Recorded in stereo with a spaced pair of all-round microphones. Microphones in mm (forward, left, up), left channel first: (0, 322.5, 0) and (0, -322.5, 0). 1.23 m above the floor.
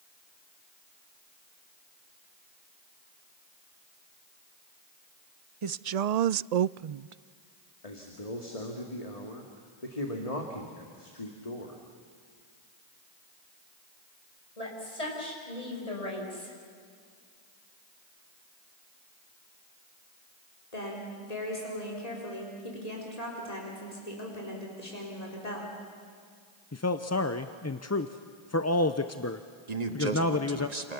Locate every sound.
5.6 s a woman speaking: 50° right (ahead or behind), 0.6 m
7.8 s a man speaking: 65° left (ahead or behind), 2.5 m
14.6 s a woman speaking: 70° left (ahead or behind), 6.5 m
20.7 s a woman speaking: 80° left, 4.5 m
26.7 s a man speaking: 25° left (ahead or behind), 0.7 m
29.7 s a man speaking: 85° right, 1.9 m